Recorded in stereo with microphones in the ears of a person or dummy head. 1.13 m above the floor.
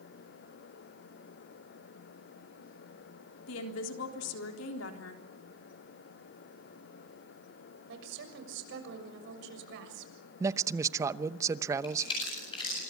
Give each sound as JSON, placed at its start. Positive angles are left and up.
{"t": 3.5, "sound": "a woman speaking", "side_deg": 70, "distance_m": 3.5}
{"t": 7.9, "sound": "a woman speaking", "side_deg": -65, "distance_m": 6.5}
{"t": 10.4, "sound": "a man speaking", "side_deg": -15, "distance_m": 0.8}
{"t": 11.8, "sound": "a crack", "side_deg": 20, "distance_m": 8.5}